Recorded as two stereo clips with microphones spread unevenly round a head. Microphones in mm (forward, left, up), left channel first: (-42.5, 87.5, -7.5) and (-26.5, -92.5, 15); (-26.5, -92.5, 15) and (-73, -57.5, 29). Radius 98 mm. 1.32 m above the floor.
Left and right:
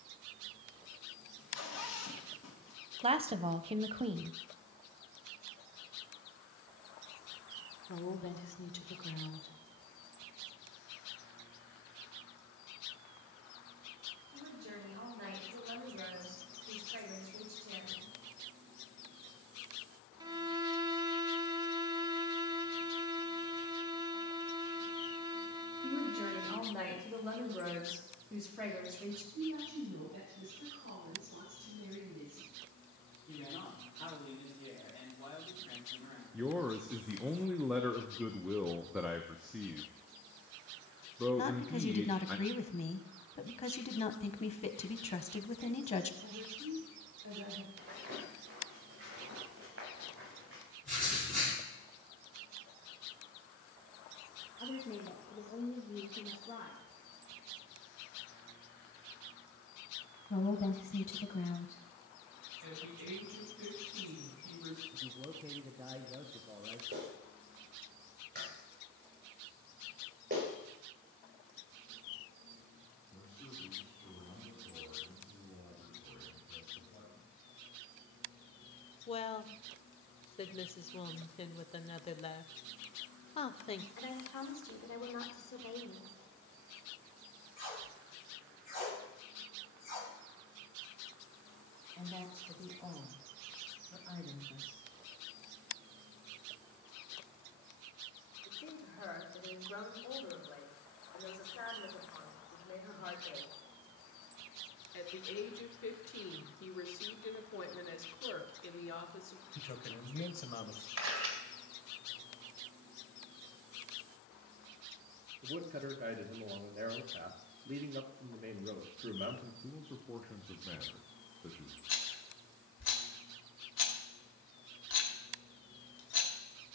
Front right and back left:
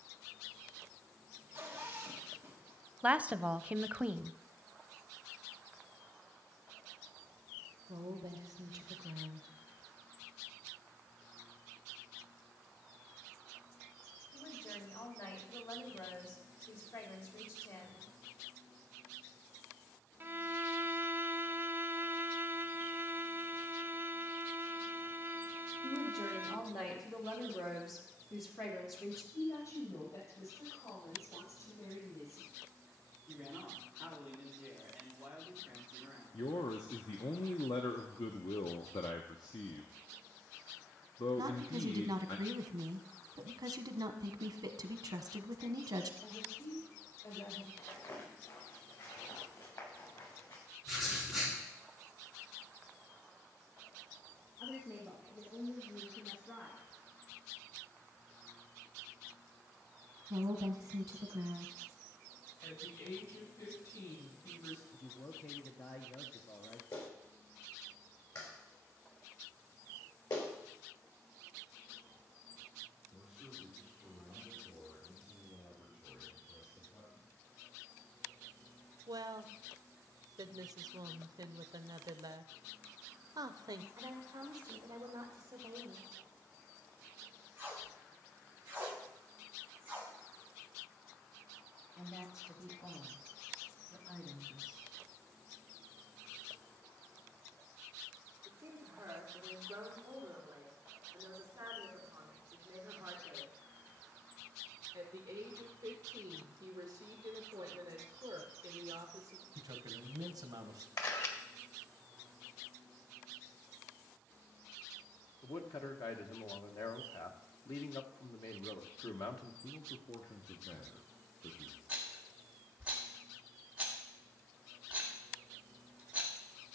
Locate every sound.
1.4 s a zipper: 65° left, 1.6 m
3.0 s a woman speaking: 145° right, 0.5 m
7.9 s a woman speaking: 115° left, 1.3 m
14.3 s a woman speaking: 45° right, 4 m
20.2 s a violin: 155° right, 0.5 m
25.8 s a woman speaking: straight ahead, 3 m
29.3 s a woman speaking: 60° right, 7 m
33.3 s a man speaking: 30° left, 3 m
36.3 s a man speaking: straight ahead, 0.6 m
41.4 s a woman speaking: 145° left, 1.1 m
46.2 s a woman speaking: 60° right, 6.5 m
47.8 s footsteps: 40° right, 7.5 m; by 50.6 s 55° right, 6.5 m
50.9 s writing: 5° left, 6.5 m
54.6 s a woman speaking: 35° left, 1.7 m
60.3 s a woman speaking: 145° left, 1.0 m
62.6 s a woman speaking: 45° right, 7 m
64.9 s a man speaking: 5° right, 0.8 m
66.9 s a clap: 35° right, 4 m
73.1 s a man speaking: 15° left, 4 m
79.1 s a woman speaking: 145° left, 0.7 m
84.0 s a woman speaking: 105° left, 2.5 m
87.6 s tape being pulled: 40° left, 5.5 m
92.0 s a woman speaking: 15° left, 1.8 m
98.5 s a woman speaking: 70° left, 3.5 m
104.9 s a woman speaking: 105° left, 1.5 m
109.5 s a man speaking: 130° left, 1.3 m
111.0 s a camera shutter: 55° right, 1.9 m
115.4 s a man speaking: 30° right, 1.1 m
119.6 s a man speaking: 5° left, 0.7 m
121.9 s a rattle: 60° left, 1.7 m